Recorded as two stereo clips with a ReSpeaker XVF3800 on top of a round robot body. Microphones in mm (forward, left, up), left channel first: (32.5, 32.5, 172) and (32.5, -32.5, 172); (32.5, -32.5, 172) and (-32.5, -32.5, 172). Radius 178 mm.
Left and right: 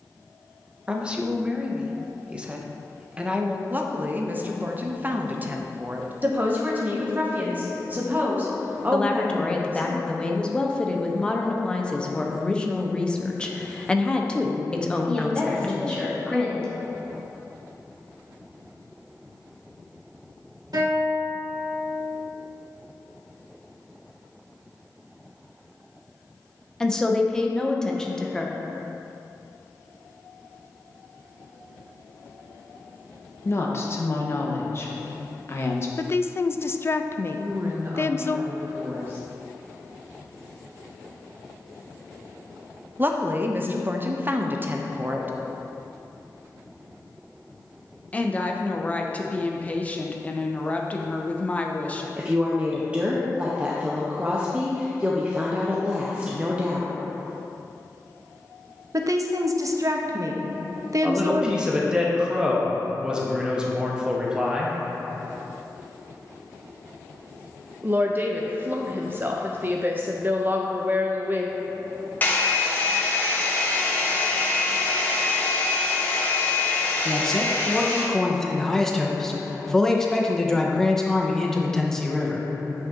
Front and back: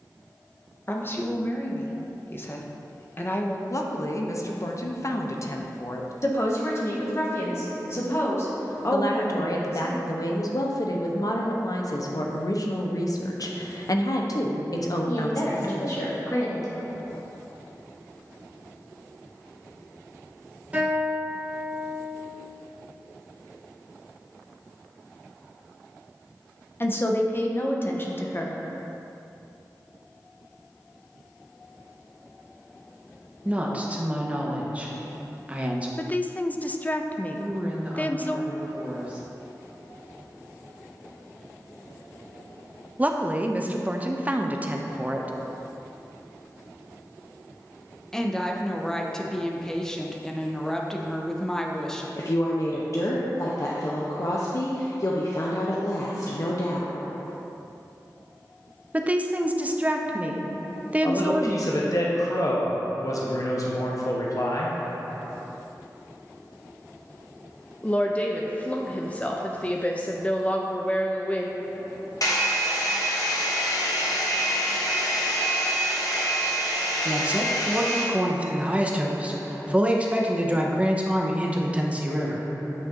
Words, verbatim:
"Promise you will marry me," he said, "and I will—" Luckily, Mister Thornton found a tenth board. "Suppose you were to meet with ruffians? Suppose—" The laboratory at the back of the wing was well fitted with modern appliances for original research, and had, too, its own outside. Even better, the Fisher grinned. And so they paid no attention to her. "Not to my knowledge," I answered. "But these things distract me. We were in the they absorb wars." Luckily, Mister Thornton found a tenth board. "And I've no right to be impatient in interrupting her with my wishes." "If you are made of dirt, like that fellow Crosby, you'll be found out at last, no doubt." "But these things distract me. They absorb—" "A little piece of a dead crow," was Bruno's mournful reply. Lord David flung himself into the abyss and no longer wearing a wig. That's it. Morton Cornington, the highest host, fully expecting to drive Grant's army into the Tennessee River.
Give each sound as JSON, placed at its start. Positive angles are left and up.
{"t": 0.9, "sound": "a woman speaking", "azimuth_deg": -25, "distance_m": 1.1}
{"t": 3.7, "sound": "a woman speaking", "azimuth_deg": -30, "distance_m": 0.8}
{"t": 6.2, "sound": "a woman speaking", "azimuth_deg": -35, "distance_m": 1.2}
{"t": 8.9, "sound": "a woman speaking", "azimuth_deg": 15, "distance_m": 0.9}
{"t": 15.1, "sound": "a woman speaking", "azimuth_deg": 15, "distance_m": 2.0}
{"t": 20.7, "sound": "a guitar", "azimuth_deg": -110, "distance_m": 2.0}
{"t": 26.8, "sound": "a woman speaking", "azimuth_deg": 15, "distance_m": 1.0}
{"t": 33.5, "sound": "a woman speaking", "azimuth_deg": 120, "distance_m": 1.1}
{"t": 36.0, "sound": "a woman speaking", "azimuth_deg": 55, "distance_m": 0.6}
{"t": 37.4, "sound": "a woman speaking", "azimuth_deg": -120, "distance_m": 1.1}
{"t": 43.0, "sound": "a woman speaking", "azimuth_deg": -125, "distance_m": 0.7}
{"t": 48.1, "sound": "a woman speaking", "azimuth_deg": 70, "distance_m": 0.9}
{"t": 52.2, "sound": "a woman speaking", "azimuth_deg": -20, "distance_m": 0.9}
{"t": 58.9, "sound": "a woman speaking", "azimuth_deg": -115, "distance_m": 0.8}
{"t": 61.0, "sound": "a man speaking", "azimuth_deg": -15, "distance_m": 1.0}
{"t": 67.8, "sound": "a woman speaking", "azimuth_deg": -55, "distance_m": 0.7}
{"t": 72.2, "sound": "a hair dryer", "azimuth_deg": 25, "distance_m": 1.3}
{"t": 77.0, "sound": "a man speaking", "azimuth_deg": 160, "distance_m": 1.0}